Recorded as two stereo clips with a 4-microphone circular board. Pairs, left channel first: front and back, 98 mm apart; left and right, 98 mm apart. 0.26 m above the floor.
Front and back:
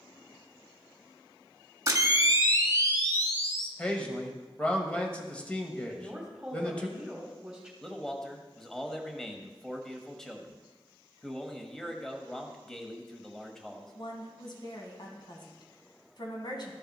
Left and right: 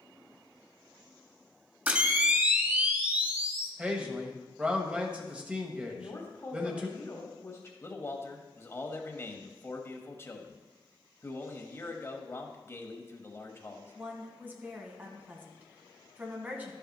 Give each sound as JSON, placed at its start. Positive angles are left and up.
{"t": 1.9, "sound": "a camera shutter", "azimuth_deg": -155, "distance_m": 1.0}
{"t": 3.8, "sound": "a man speaking", "azimuth_deg": -50, "distance_m": 1.2}
{"t": 5.9, "sound": "a woman speaking", "azimuth_deg": 105, "distance_m": 1.3}
{"t": 7.8, "sound": "a man speaking", "azimuth_deg": 80, "distance_m": 1.0}
{"t": 13.9, "sound": "a woman speaking", "azimuth_deg": -20, "distance_m": 1.9}